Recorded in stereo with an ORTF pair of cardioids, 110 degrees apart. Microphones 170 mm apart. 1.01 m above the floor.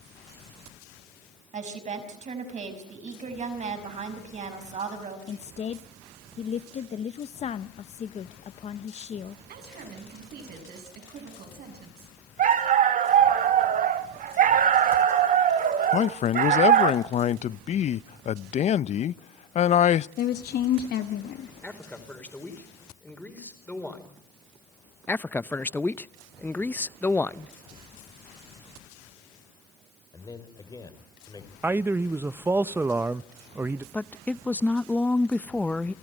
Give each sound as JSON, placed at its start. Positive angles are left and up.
{"t": 1.5, "sound": "a woman speaking", "azimuth_deg": -40, "distance_m": 6.0}
{"t": 5.3, "sound": "a woman speaking", "azimuth_deg": 40, "distance_m": 0.8}
{"t": 9.5, "sound": "a woman speaking", "azimuth_deg": -60, "distance_m": 8.0}
{"t": 12.4, "sound": "a dog barking", "azimuth_deg": -50, "distance_m": 1.4}
{"t": 15.9, "sound": "a man speaking", "azimuth_deg": 40, "distance_m": 0.5}
{"t": 20.2, "sound": "a woman speaking", "azimuth_deg": 65, "distance_m": 1.3}
{"t": 21.6, "sound": "a man speaking", "azimuth_deg": 10, "distance_m": 4.5}
{"t": 25.1, "sound": "a man speaking", "azimuth_deg": 10, "distance_m": 0.5}
{"t": 30.1, "sound": "a man speaking", "azimuth_deg": 25, "distance_m": 3.5}
{"t": 31.6, "sound": "a man speaking", "azimuth_deg": -10, "distance_m": 0.6}
{"t": 33.9, "sound": "a woman speaking", "azimuth_deg": 10, "distance_m": 0.6}